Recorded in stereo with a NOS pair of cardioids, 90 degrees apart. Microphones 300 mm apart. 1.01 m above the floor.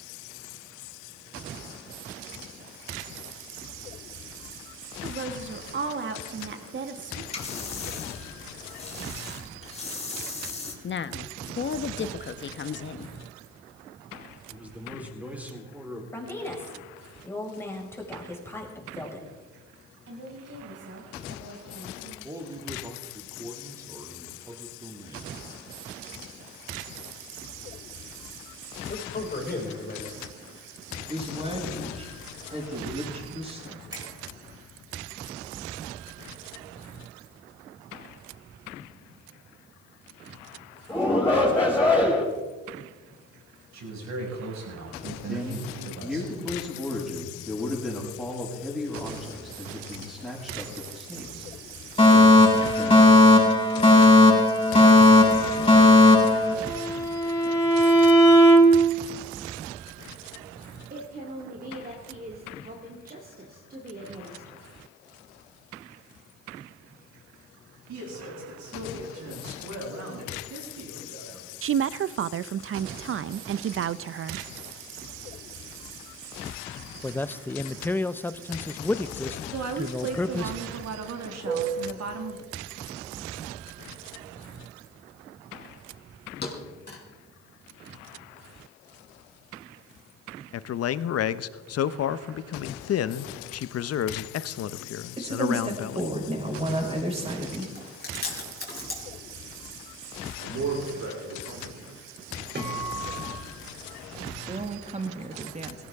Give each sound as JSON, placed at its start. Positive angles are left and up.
{"t": 5.0, "sound": "a woman speaking", "azimuth_deg": -40, "distance_m": 1.9}
{"t": 7.3, "sound": "a running tap", "azimuth_deg": 20, "distance_m": 3.0}
{"t": 10.8, "sound": "a woman speaking", "azimuth_deg": 40, "distance_m": 1.0}
{"t": 14.5, "sound": "a man speaking", "azimuth_deg": -5, "distance_m": 4.0}
{"t": 16.1, "sound": "a woman speaking", "azimuth_deg": 10, "distance_m": 5.5}
{"t": 20.1, "sound": "a woman speaking", "azimuth_deg": -55, "distance_m": 6.0}
{"t": 22.2, "sound": "a man speaking", "azimuth_deg": -10, "distance_m": 2.5}
{"t": 28.9, "sound": "a man speaking", "azimuth_deg": 35, "distance_m": 5.5}
{"t": 31.1, "sound": "a man speaking", "azimuth_deg": -20, "distance_m": 6.0}
{"t": 33.9, "sound": "a finger snap", "azimuth_deg": -15, "distance_m": 4.0}
{"t": 40.9, "sound": "a shout", "azimuth_deg": 10, "distance_m": 5.0}
{"t": 43.7, "sound": "a man speaking", "azimuth_deg": -65, "distance_m": 5.5}
{"t": 45.3, "sound": "a man speaking", "azimuth_deg": 0, "distance_m": 6.5}
{"t": 52.0, "sound": "a fire alarm", "azimuth_deg": 20, "distance_m": 7.5}
{"t": 56.6, "sound": "a violin", "azimuth_deg": 10, "distance_m": 5.0}
{"t": 60.9, "sound": "a woman speaking", "azimuth_deg": -30, "distance_m": 2.5}
{"t": 67.9, "sound": "a man speaking", "azimuth_deg": -65, "distance_m": 8.5}
{"t": 71.6, "sound": "a woman speaking", "azimuth_deg": -45, "distance_m": 0.5}
{"t": 77.0, "sound": "a man speaking", "azimuth_deg": 5, "distance_m": 0.6}
{"t": 79.5, "sound": "a woman speaking", "azimuth_deg": -60, "distance_m": 1.9}
{"t": 81.4, "sound": "a piano", "azimuth_deg": -25, "distance_m": 5.0}
{"t": 86.4, "sound": "a thud", "azimuth_deg": 35, "distance_m": 4.5}
{"t": 90.5, "sound": "a man speaking", "azimuth_deg": 55, "distance_m": 0.8}
{"t": 95.2, "sound": "a woman speaking", "azimuth_deg": -20, "distance_m": 5.0}
{"t": 97.8, "sound": "chewing", "azimuth_deg": 30, "distance_m": 4.5}
{"t": 100.4, "sound": "a man speaking", "azimuth_deg": -65, "distance_m": 3.5}
{"t": 102.5, "sound": "a guitar", "azimuth_deg": -35, "distance_m": 3.5}
{"t": 104.5, "sound": "a woman speaking", "azimuth_deg": -20, "distance_m": 1.3}